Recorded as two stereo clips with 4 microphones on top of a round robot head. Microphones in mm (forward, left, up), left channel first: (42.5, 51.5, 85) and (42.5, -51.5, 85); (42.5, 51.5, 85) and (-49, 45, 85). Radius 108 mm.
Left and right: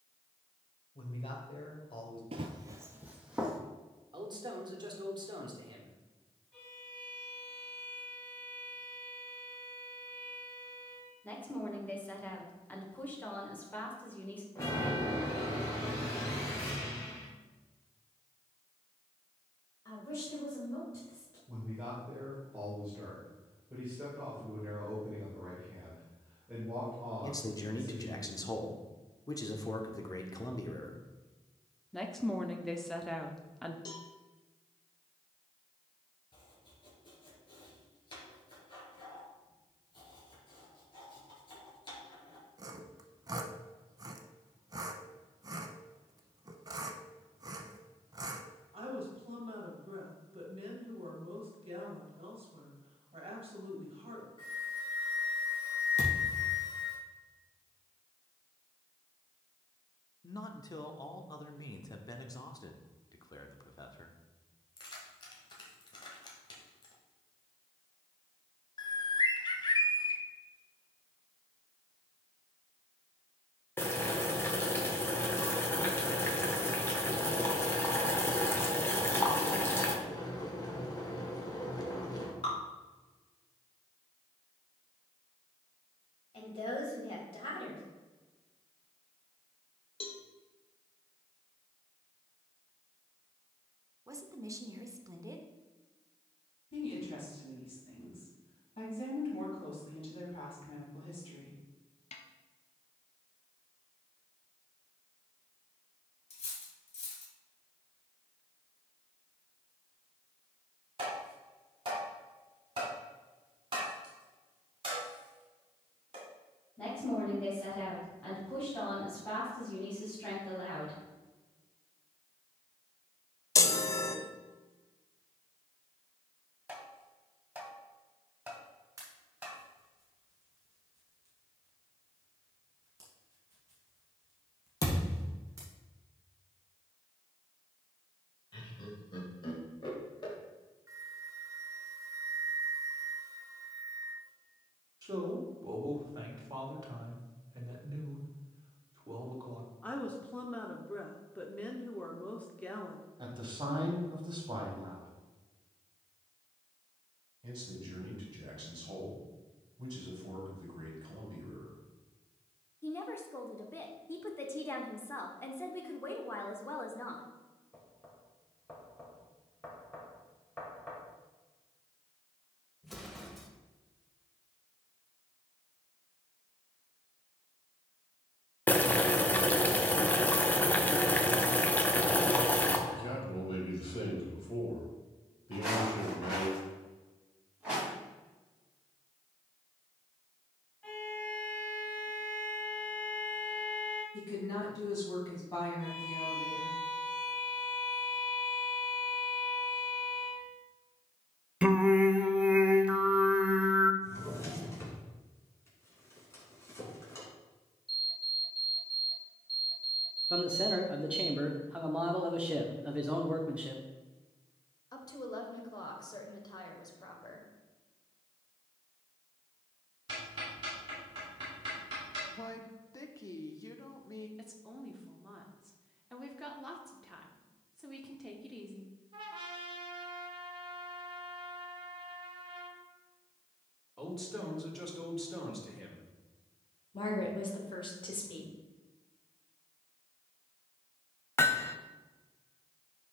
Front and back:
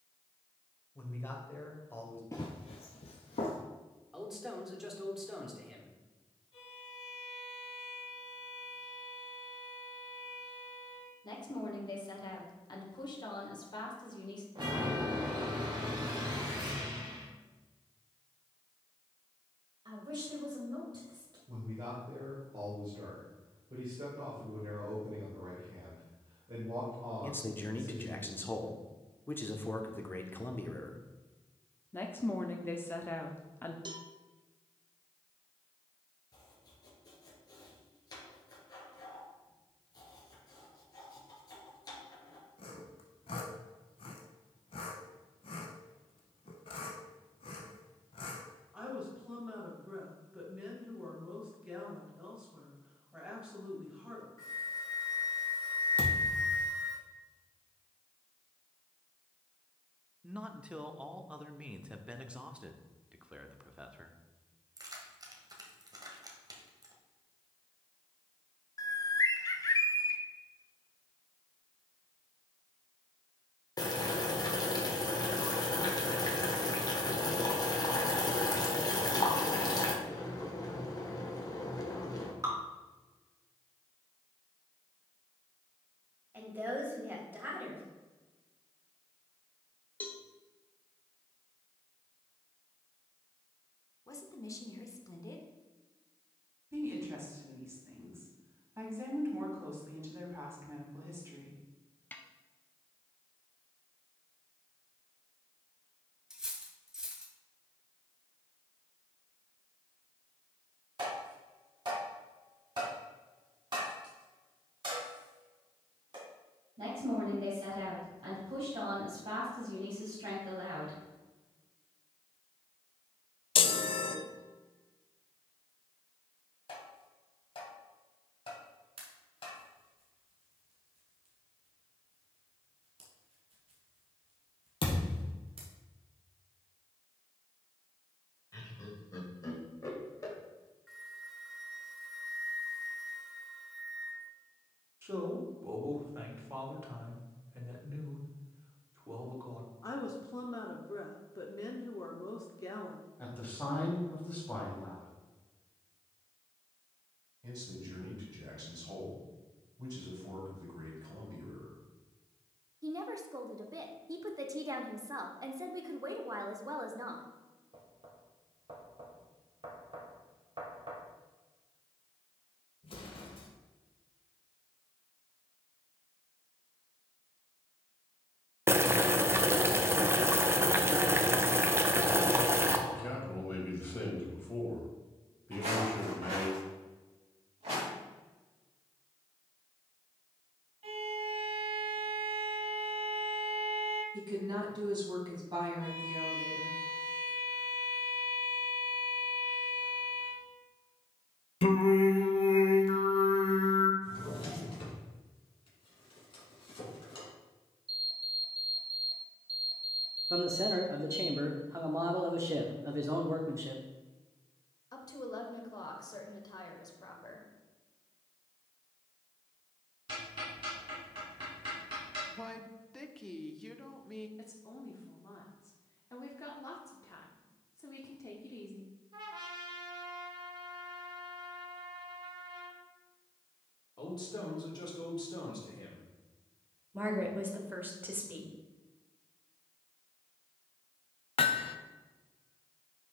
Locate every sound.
0.9 s a man speaking: 65° left, 2 m
2.3 s running footsteps: 65° right, 0.6 m; by 3.6 s 5° right, 1.6 m
4.1 s a man speaking: 95° right, 1.7 m
6.5 s a violin: 15° left, 3.5 m
11.2 s a woman speaking: 20° left, 2.0 m
14.6 s a chime: 155° left, 2.5 m
19.9 s a woman speaking: 150° left, 1.9 m
21.5 s a man speaking: 160° right, 2 m
27.2 s a man speaking: 60° left, 1.2 m
31.9 s a woman speaking: 10° left, 0.8 m
33.9 s a cowbell: 145° left, 0.7 m
36.3 s chopping: 50° left, 2.5 m
42.6 s sawing: 35° right, 0.7 m
48.7 s a woman speaking: 105° right, 2.0 m
54.4 s a flute: 55° left, 2.5 m
56.0 s a thud: 80° left, 3 m
60.2 s a man speaking: 115° left, 0.9 m
64.8 s keys jangling: 140° left, 1.4 m
68.8 s a bird: 50° left, 0.8 m
73.8 s boiling: 30° left, 1.7 m
80.0 s boiling: 45° left, 1.9 m
82.4 s dripping: 130° left, 3 m
86.3 s a woman speaking: 120° left, 3 m
90.0 s a cowbell: 75° left, 1.1 m
94.1 s a woman speaking: 40° right, 1.1 m
96.7 s a woman speaking: 125° left, 3 m
102.1 s a snare drum: 75° left, 0.9 m
106.3 s cutlery clinking: 100° left, 1.8 m
111.0 s tapping: 135° right, 2.5 m
116.8 s a woman speaking: 170° left, 2.5 m
123.5 s a chime: 30° left, 0.6 m
126.7 s tapping: 10° right, 2.5 m
129.0 s a pop: 155° right, 1.6 m
134.8 s a thud: 35° left, 2.5 m
138.5 s laughter: 55° left, 2.5 m
140.9 s a flute: 90° right, 1.0 m
145.0 s a man speaking: 125° right, 1.9 m
149.8 s a woman speaking: 20° left, 1.0 m
153.2 s a man speaking: 65° right, 1.8 m
157.4 s a man speaking: 135° right, 3 m
162.8 s a woman speaking: 150° left, 1.0 m
167.7 s knocking: 170° left, 1.7 m
172.8 s an explosion: straight ahead, 1.5 m
178.7 s boiling: 150° left, 0.9 m
182.9 s a man speaking: 70° left, 3 m
185.5 s footsteps: 170° right, 2.5 m
190.8 s a violin: 170° left, 0.6 m
194.1 s a woman speaking: 150° left, 3 m
195.8 s a violin: 140° left, 3 m
201.6 s singing: 10° right, 0.7 m
204.0 s a drawer: 25° left, 3 m
207.9 s an alarm clock: straight behind, 1.4 m
210.3 s a man speaking: 160° right, 0.9 m
214.9 s a woman speaking: 45° left, 1.7 m
220.1 s ticking: 140° right, 3 m
222.3 s a woman speaking: 85° left, 1.0 m
224.4 s a woman speaking: 5° right, 1.2 m
229.1 s a trumpet: 135° right, 0.8 m
234.0 s a man speaking: 5° left, 1.9 m
236.9 s a woman speaking: 120° left, 1.8 m
241.4 s hammering: 25° left, 0.5 m